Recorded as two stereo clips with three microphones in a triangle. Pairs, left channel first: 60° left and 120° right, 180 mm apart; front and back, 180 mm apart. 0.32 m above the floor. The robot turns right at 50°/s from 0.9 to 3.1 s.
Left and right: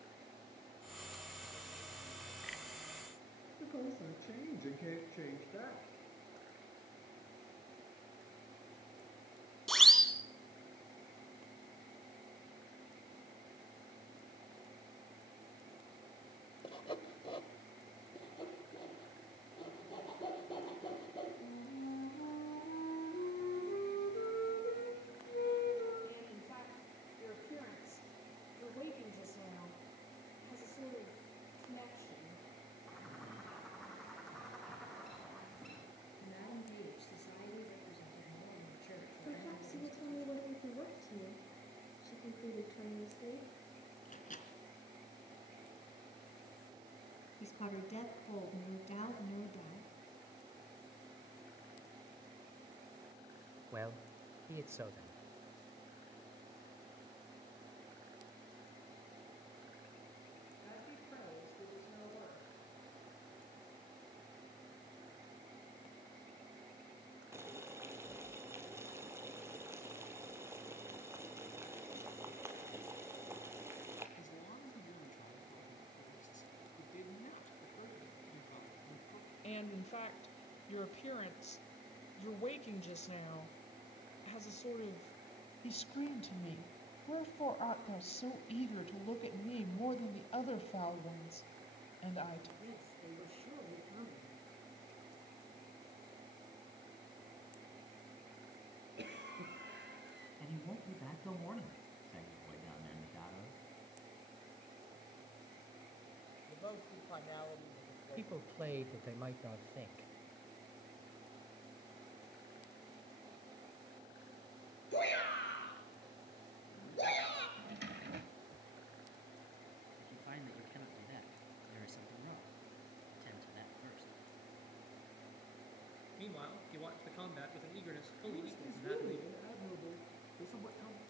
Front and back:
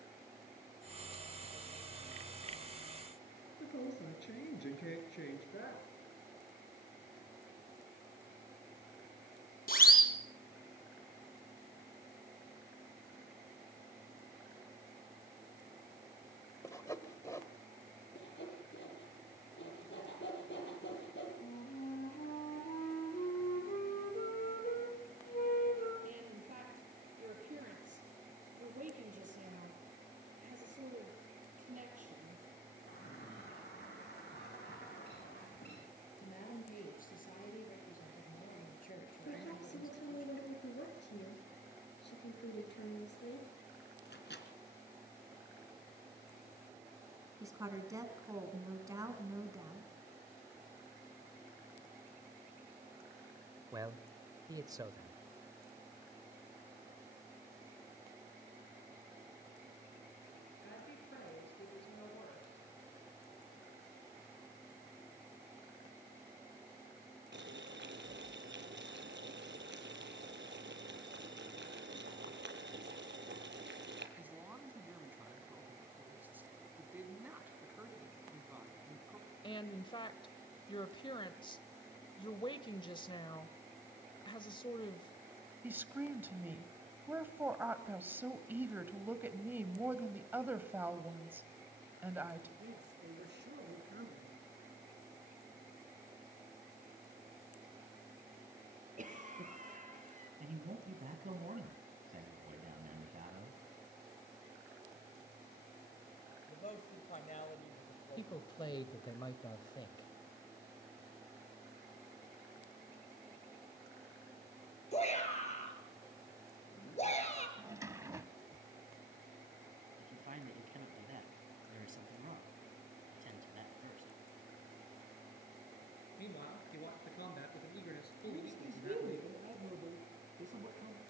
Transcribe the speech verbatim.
The goals don't change and can't change back. Perhaps it will tell me what it would be worth to you, she concluded tremulously. He's caught her death cold, no doubt, no doubt. Well, be it so then. As he prays, there is no word. And in fact, your appearance, your waking just now, has a sort of... He screamed to me, "Wherefore art thou so eager to look at me more than the other foul ones?" And I told him. Yes, they were surely coming. And he won't be back till morning, sang the boy down there in the shadows. The boastful finality. People played that they might not think. If you find that you cannot be that, there is something wrong. Attend to that first. Meanwhile, he watched the combat with an eagerness fully equal to that of admirable. This is what comes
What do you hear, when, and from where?
3.6 s a woman speaking: 15° right, 6 m
9.7 s a siren: 30° right, 3 m
16.6 s sawing: 55° left, 1.5 m
18.1 s sawing: 5° right, 6.5 m
21.4 s a flute: 40° left, 4 m
26.1 s a woman speaking: 135° left, 7 m
32.9 s a bird: 30° right, 8.5 m
36.2 s a woman speaking: 40° left, 6 m
39.2 s a woman speaking: 10° right, 5 m
44.0 s a microwave: 15° left, 3 m
47.4 s a woman speaking: 110° left, 4 m
53.7 s a man speaking: 165° right, 0.9 m
60.6 s a woman speaking: 15° right, 6 m
67.3 s boiling: 165° left, 2 m
74.2 s a man speaking: 100° left, 2.5 m
79.4 s a woman speaking: 45° left, 1.2 m
85.6 s a woman speaking: 105° left, 1.8 m
92.6 s a woman speaking: 175° right, 4 m
99.0 s a cough: 135° right, 5.5 m
100.4 s a man speaking: 145° left, 2.5 m
106.5 s a man speaking: 5° left, 1.9 m
108.2 s a man speaking: 45° right, 1.1 m
114.9 s a shout: 50° left, 5.5 m
117.6 s a drawer: 110° right, 0.9 m
120.0 s a man speaking: 140° right, 2 m
126.2 s a man speaking: 30° right, 4 m
128.3 s a man speaking: 135° left, 4.5 m